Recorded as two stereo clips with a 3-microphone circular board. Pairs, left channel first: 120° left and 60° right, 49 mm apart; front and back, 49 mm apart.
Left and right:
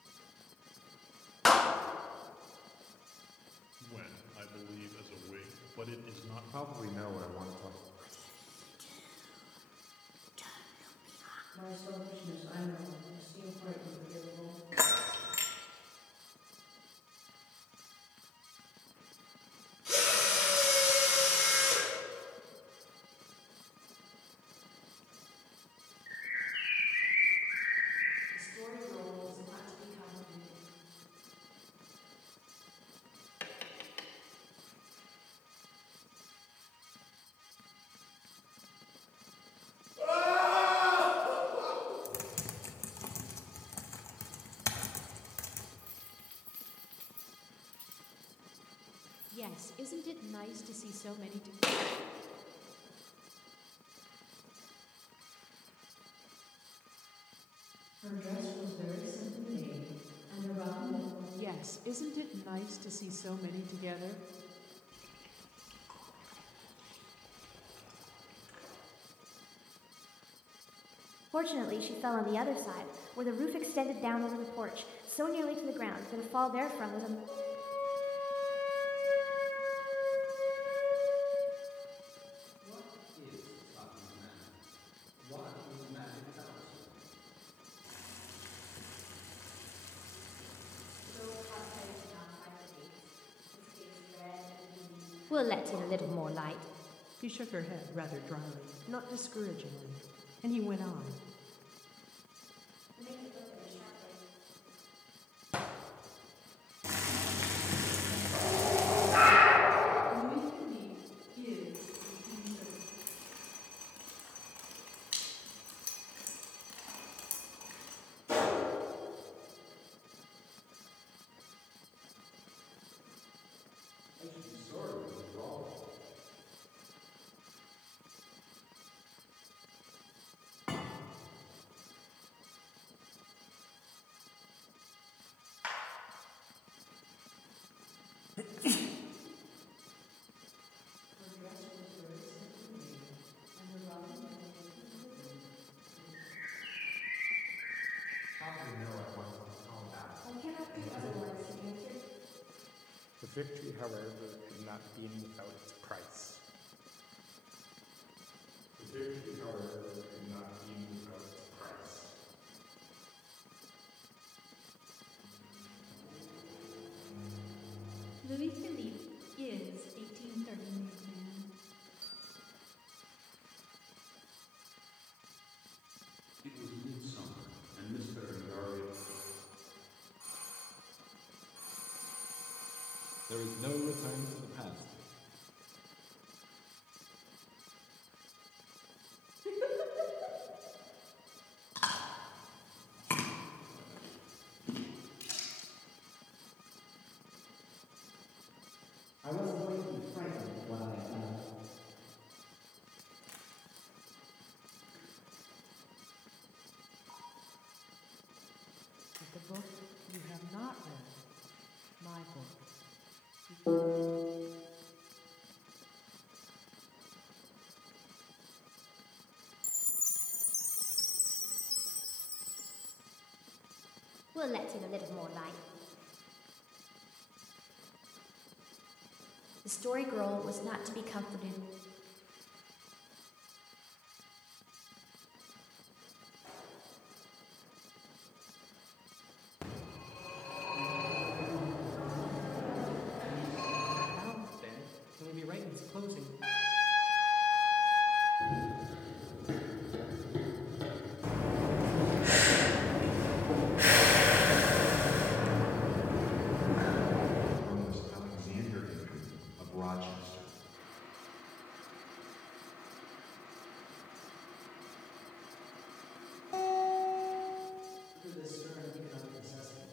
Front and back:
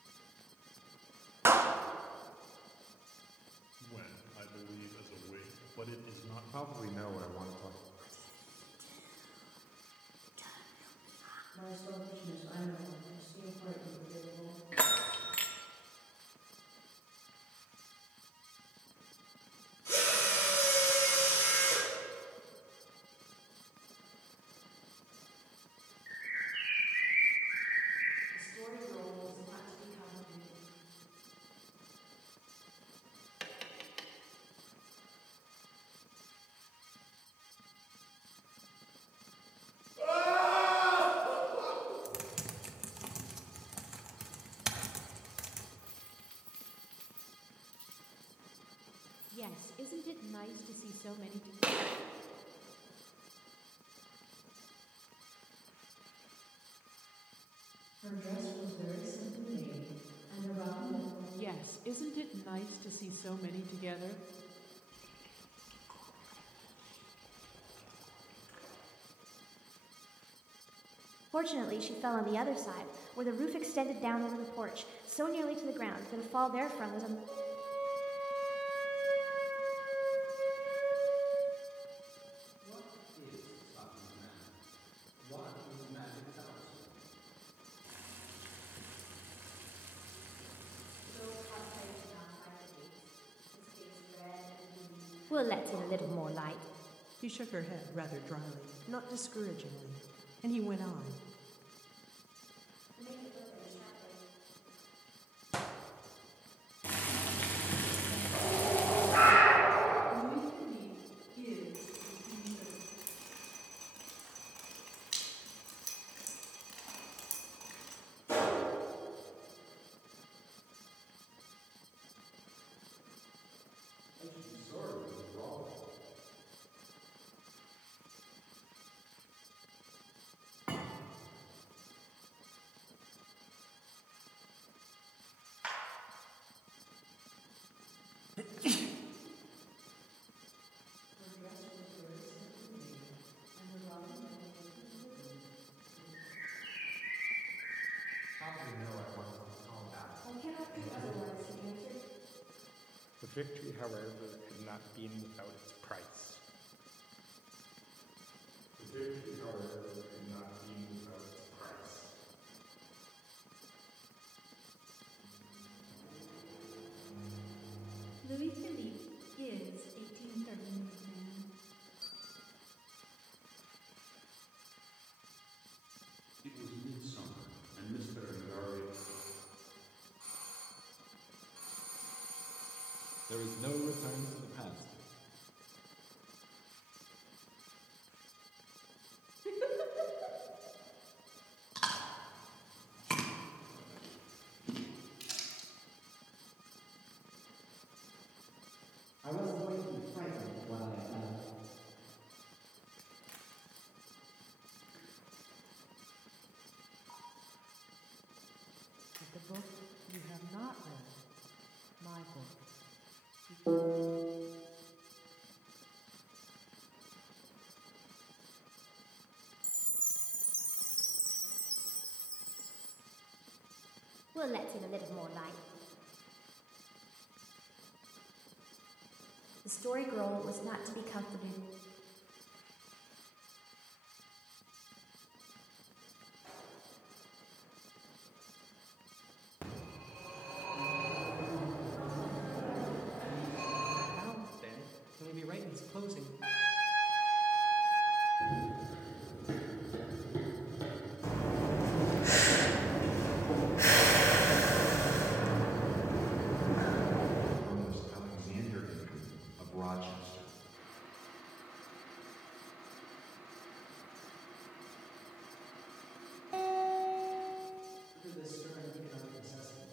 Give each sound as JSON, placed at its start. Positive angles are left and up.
{"t": 1.4, "sound": "a clap", "azimuth_deg": -155, "distance_m": 0.6}
{"t": 3.8, "sound": "a man speaking", "azimuth_deg": 0, "distance_m": 0.8}
{"t": 6.5, "sound": "a man speaking", "azimuth_deg": -45, "distance_m": 0.7}
{"t": 8.0, "sound": "whispering", "azimuth_deg": -145, "distance_m": 1.0}
{"t": 11.5, "sound": "a woman speaking", "azimuth_deg": -20, "distance_m": 4.5}
{"t": 14.7, "sound": "a bell", "azimuth_deg": -60, "distance_m": 0.7}
{"t": 19.9, "sound": "a drill", "azimuth_deg": 20, "distance_m": 3.0}
{"t": 26.1, "sound": "a bird", "azimuth_deg": -80, "distance_m": 2.5}
{"t": 28.3, "sound": "a woman speaking", "azimuth_deg": -55, "distance_m": 4.5}
{"t": 33.4, "sound": "tapping", "azimuth_deg": 85, "distance_m": 0.9}
{"t": 40.0, "sound": "crying", "azimuth_deg": -70, "distance_m": 3.0}
{"t": 42.0, "sound": "typing on a keyboard", "azimuth_deg": 100, "distance_m": 0.7}
{"t": 45.8, "sound": "keys jangling", "azimuth_deg": 65, "distance_m": 1.2}
{"t": 49.3, "sound": "a woman speaking", "azimuth_deg": 35, "distance_m": 0.6}
{"t": 51.6, "sound": "a gunshot", "azimuth_deg": -140, "distance_m": 0.7}
{"t": 58.0, "sound": "a woman speaking", "azimuth_deg": -5, "distance_m": 3.0}
{"t": 61.3, "sound": "a woman speaking", "azimuth_deg": -50, "distance_m": 0.6}
{"t": 64.9, "sound": "chewing", "azimuth_deg": -5, "distance_m": 1.2}
{"t": 71.3, "sound": "a woman speaking", "azimuth_deg": -110, "distance_m": 0.6}
{"t": 77.3, "sound": "a flute", "azimuth_deg": 115, "distance_m": 1.5}
{"t": 82.6, "sound": "a man speaking", "azimuth_deg": -30, "distance_m": 3.0}
{"t": 87.8, "sound": "boiling", "azimuth_deg": 135, "distance_m": 1.0}
{"t": 91.0, "sound": "a woman speaking", "azimuth_deg": 15, "distance_m": 4.0}
{"t": 95.3, "sound": "a woman speaking", "azimuth_deg": 50, "distance_m": 0.6}
{"t": 97.2, "sound": "a woman speaking", "azimuth_deg": -100, "distance_m": 0.5}
{"t": 103.0, "sound": "a woman speaking", "azimuth_deg": -5, "distance_m": 4.0}
{"t": 105.5, "sound": "a gunshot", "azimuth_deg": -90, "distance_m": 0.5}
{"t": 106.8, "sound": "boiling", "azimuth_deg": -50, "distance_m": 1.2}
{"t": 108.3, "sound": "a bird", "azimuth_deg": -5, "distance_m": 4.0}
{"t": 110.1, "sound": "a woman speaking", "azimuth_deg": -30, "distance_m": 2.5}
{"t": 111.7, "sound": "dripping", "azimuth_deg": -85, "distance_m": 2.0}
{"t": 118.3, "sound": "a gunshot", "azimuth_deg": -35, "distance_m": 4.0}
{"t": 124.2, "sound": "a man speaking", "azimuth_deg": -45, "distance_m": 4.5}
{"t": 130.7, "sound": "a thud", "azimuth_deg": -135, "distance_m": 1.2}
{"t": 135.6, "sound": "a clap", "azimuth_deg": -110, "distance_m": 3.0}
{"t": 138.4, "sound": "a sneeze", "azimuth_deg": 110, "distance_m": 0.8}
{"t": 141.2, "sound": "a woman speaking", "azimuth_deg": -5, "distance_m": 4.5}
{"t": 146.1, "sound": "a bird", "azimuth_deg": -30, "distance_m": 3.5}
{"t": 148.4, "sound": "a man speaking", "azimuth_deg": 70, "distance_m": 2.5}
{"t": 150.2, "sound": "a woman speaking", "azimuth_deg": -45, "distance_m": 1.4}
{"t": 153.2, "sound": "a man speaking", "azimuth_deg": -65, "distance_m": 0.7}
{"t": 158.8, "sound": "a man speaking", "azimuth_deg": 20, "distance_m": 4.5}
{"t": 165.2, "sound": "a microwave", "azimuth_deg": -50, "distance_m": 1.4}
{"t": 168.2, "sound": "a woman speaking", "azimuth_deg": 45, "distance_m": 1.1}
{"t": 172.0, "sound": "a bell", "azimuth_deg": -105, "distance_m": 1.2}
{"t": 176.4, "sound": "a man speaking", "azimuth_deg": -115, "distance_m": 1.4}
{"t": 178.9, "sound": "a doorbell", "azimuth_deg": 75, "distance_m": 2.5}
{"t": 183.3, "sound": "a man speaking", "azimuth_deg": -30, "distance_m": 0.7}
{"t": 189.4, "sound": "a giggle", "azimuth_deg": -70, "distance_m": 1.3}
{"t": 191.8, "sound": "chewing", "azimuth_deg": 80, "distance_m": 0.9}
{"t": 195.2, "sound": "crumpling", "azimuth_deg": 90, "distance_m": 3.0}
{"t": 199.2, "sound": "a man speaking", "azimuth_deg": 60, "distance_m": 2.0}
{"t": 203.0, "sound": "a crack", "azimuth_deg": -55, "distance_m": 1.3}
{"t": 209.2, "sound": "a woman speaking", "azimuth_deg": -160, "distance_m": 0.6}
{"t": 213.7, "sound": "a piano", "azimuth_deg": 145, "distance_m": 0.7}
{"t": 219.6, "sound": "a chime", "azimuth_deg": -65, "distance_m": 0.8}
{"t": 224.3, "sound": "a woman speaking", "azimuth_deg": -130, "distance_m": 0.7}
{"t": 229.7, "sound": "a woman speaking", "azimuth_deg": 25, "distance_m": 0.9}
{"t": 236.4, "sound": "a gunshot", "azimuth_deg": 75, "distance_m": 3.0}
{"t": 239.6, "sound": "a phone ringing", "azimuth_deg": 45, "distance_m": 2.0}
{"t": 244.2, "sound": "a man speaking", "azimuth_deg": -110, "distance_m": 0.9}
{"t": 246.4, "sound": "a trumpet", "azimuth_deg": 45, "distance_m": 2.0}
{"t": 248.4, "sound": "running footsteps", "azimuth_deg": 20, "distance_m": 2.5}
{"t": 251.2, "sound": "breathing", "azimuth_deg": -20, "distance_m": 1.2}
{"t": 257.6, "sound": "a man speaking", "azimuth_deg": 55, "distance_m": 2.5}
{"t": 260.7, "sound": "boiling", "azimuth_deg": -85, "distance_m": 3.0}
{"t": 266.5, "sound": "a guitar", "azimuth_deg": 115, "distance_m": 1.0}
{"t": 268.1, "sound": "a man speaking", "azimuth_deg": -85, "distance_m": 4.0}